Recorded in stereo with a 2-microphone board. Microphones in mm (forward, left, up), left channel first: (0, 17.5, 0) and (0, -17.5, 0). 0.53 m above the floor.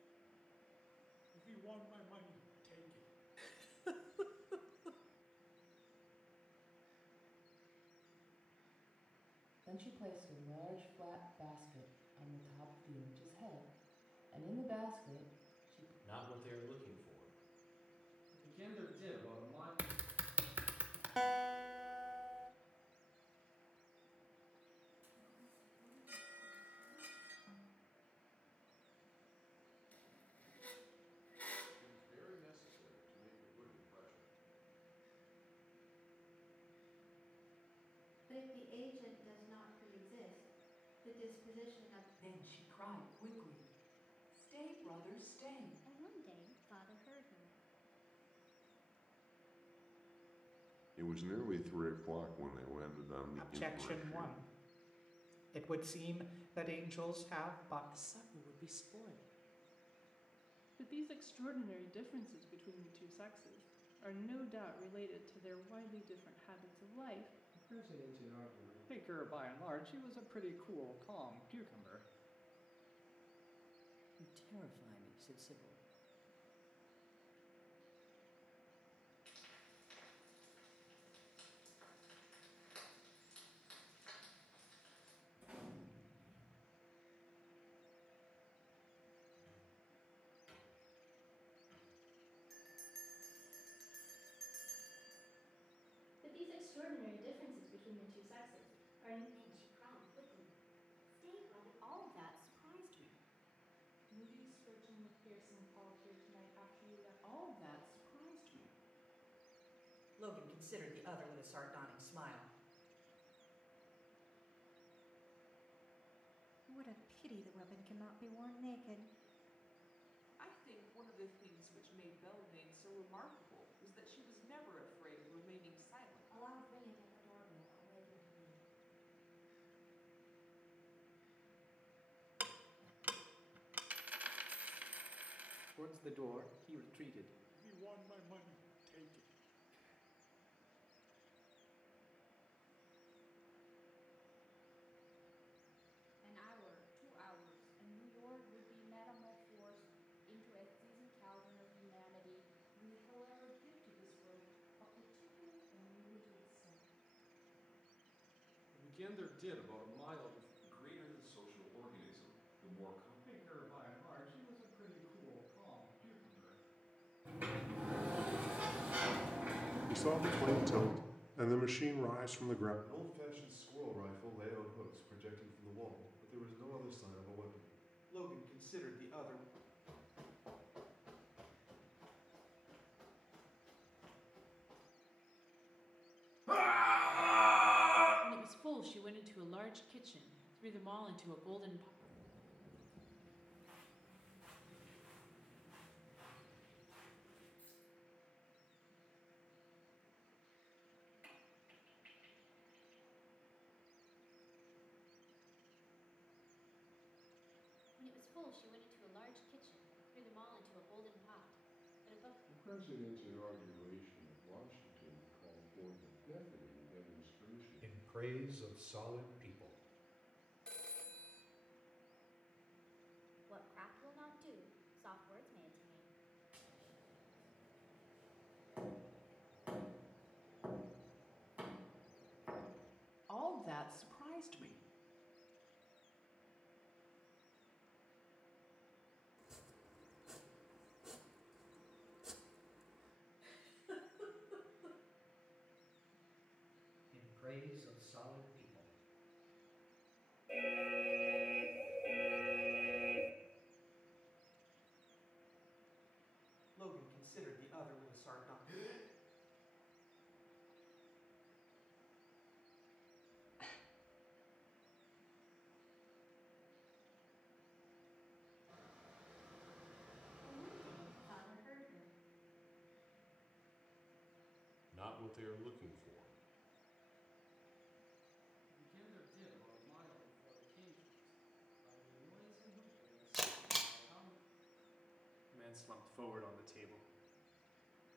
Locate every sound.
1.3 s a man speaking: centre (ahead or behind), 1.1 m; by 3.1 s 35° left (ahead or behind), 2.5 m
3.4 s a giggle: 10° left (ahead or behind), 0.6 m
9.7 s a woman speaking: 45° right (ahead or behind), 1.9 m
16.0 s a man speaking: 40° left (ahead or behind), 2.5 m
18.3 s a man speaking: 50° right (ahead or behind), 2.5 m
19.8 s typing on a keyboard: 70° right (ahead or behind), 0.7 m
21.2 s a guitar: 15° right (ahead or behind), 0.7 m
25.0 s a chime: 85° right, 1.1 m
27.5 s a snare drum: 30° left (ahead or behind), 2 m
29.9 s a squeak: 55° left (ahead or behind), 1.0 m
31.8 s a man speaking: 30° right (ahead or behind), 2.5 m
38.3 s a woman speaking: 40° left (ahead or behind), 5 m
42.2 s a woman speaking: 60° left (ahead or behind), 2.5 m
45.9 s a woman speaking: 30° left (ahead or behind), 0.9 m
51.0 s a man speaking: 25° right (ahead or behind), 0.7 m
53.4 s a man speaking: 10° left (ahead or behind), 0.9 m
57.9 s a woman speaking: 20° right (ahead or behind), 0.9 m
60.8 s a woman speaking: 30° left (ahead or behind), 0.8 m
67.5 s a man speaking: 60° right (ahead or behind), 5 m
68.9 s a man speaking: 20° left (ahead or behind), 0.7 m
74.2 s a man speaking: 5° right (ahead or behind), 0.7 m
79.2 s frying: 20° left (ahead or behind), 5 m
85.3 s a gunshot: 55° right (ahead or behind), 4 m
89.4 s a cupboard door: 10° right (ahead or behind), 3.5 m
92.5 s a bell: 5° left (ahead or behind), 3 m
96.2 s a woman speaking: 10° right (ahead or behind), 2.5 m
99.3 s a woman speaking: 25° right (ahead or behind), 1.9 m
101.8 s a woman speaking: 50° right (ahead or behind), 1.6 m
104.1 s a woman speaking: centre (ahead or behind), 1.7 m
107.2 s a woman speaking: 30° left (ahead or behind), 1.2 m
110.2 s a man speaking: 60° right (ahead or behind), 1.9 m
116.7 s a woman speaking: 15° left (ahead or behind), 0.7 m
120.4 s a woman speaking: 40° left (ahead or behind), 1.4 m
126.3 s a woman speaking: 65° left (ahead or behind), 4 m
132.4 s ticking: 60° right (ahead or behind), 0.5 m
133.9 s a dropped coin: 55° right (ahead or behind), 0.5 m
135.8 s a man speaking: 40° right (ahead or behind), 0.9 m
137.5 s a man speaking: 25° right (ahead or behind), 0.9 m
139.7 s whispering: 40° right (ahead or behind), 5 m
146.2 s a woman speaking: 25° left (ahead or behind), 0.9 m
152.8 s a woman speaking: 20° left (ahead or behind), 2.5 m
158.7 s a man speaking: 5° left (ahead or behind), 1.4 m
160.6 s a man speaking: 25° left (ahead or behind), 5 m
163.2 s a man speaking: 25° left (ahead or behind), 5 m
167.2 s a sliding door: 75° right (ahead or behind), 2.5 m
169.9 s a man speaking: centre (ahead or behind), 0.7 m
172.8 s a man speaking: 60° right (ahead or behind), 2.5 m
178.1 s a man speaking: 40° left (ahead or behind), 1.5 m
179.5 s running footsteps: 40° right (ahead or behind), 5.5 m; by 184.9 s 15° left (ahead or behind), 5 m
186.5 s a scream: 5° left (ahead or behind), 5.5 m
188.2 s a woman speaking: 15° right (ahead or behind), 1.0 m
192.0 s footsteps: 70° right (ahead or behind), 2.0 m; by 197.5 s centre (ahead or behind), 5.5 m
197.6 s keys jangling: 50° left (ahead or behind), 5.5 m
201.2 s a crack: 65° right (ahead or behind), 4.5 m
208.0 s a woman speaking: 35° left (ahead or behind), 1.1 m
212.5 s a man speaking: 30° left (ahead or behind), 5 m
217.8 s a man speaking: 50° right (ahead or behind), 1.8 m
220.7 s a phone ringing: 25° left (ahead or behind), 0.9 m
223.5 s a woman speaking: 45° right (ahead or behind), 1.6 m
226.5 s tapping: 45° right (ahead or behind), 3.5 m
233.3 s a woman speaking: 20° left (ahead or behind), 1.0 m
239.4 s chopping: 15° right (ahead or behind), 0.9 m
243.4 s a giggle: 15° right (ahead or behind), 4.5 m
247.1 s a man speaking: 40° right (ahead or behind), 4.5 m
250.5 s an alarm: 10° right (ahead or behind), 0.8 m
256.8 s a man speaking: 50° left (ahead or behind), 1.9 m
258.7 s a gasp: 55° left (ahead or behind), 5 m
263.3 s breathing: 35° left (ahead or behind), 0.7 m
268.7 s a squeak: 35° right (ahead or behind), 5 m
270.4 s a woman speaking: 60° left (ahead or behind), 3 m
274.9 s a man speaking: 20° right (ahead or behind), 1.3 m
278.7 s a man speaking: 50° right (ahead or behind), 4 m
283.3 s a camera shutter: centre (ahead or behind), 1.0 m
285.5 s a man speaking: 25° right (ahead or behind), 1.0 m